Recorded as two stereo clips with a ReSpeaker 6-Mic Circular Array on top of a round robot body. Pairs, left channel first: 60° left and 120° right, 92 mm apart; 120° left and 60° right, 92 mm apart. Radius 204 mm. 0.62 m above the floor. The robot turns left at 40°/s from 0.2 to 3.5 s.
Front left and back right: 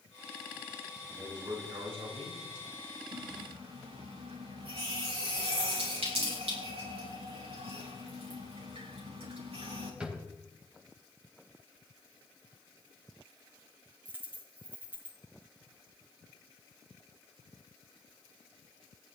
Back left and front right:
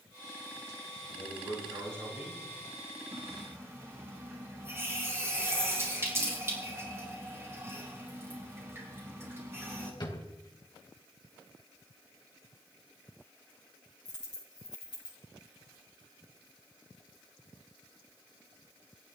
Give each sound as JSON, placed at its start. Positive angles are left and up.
{"t": 1.1, "sound": "a man speaking", "azimuth_deg": -90, "distance_m": 7.5}
{"t": 3.1, "sound": "a running tap", "azimuth_deg": -105, "distance_m": 5.5}
{"t": 10.0, "sound": "a drawer", "azimuth_deg": 160, "distance_m": 3.5}
{"t": 14.1, "sound": "a dropped coin", "azimuth_deg": 165, "distance_m": 4.5}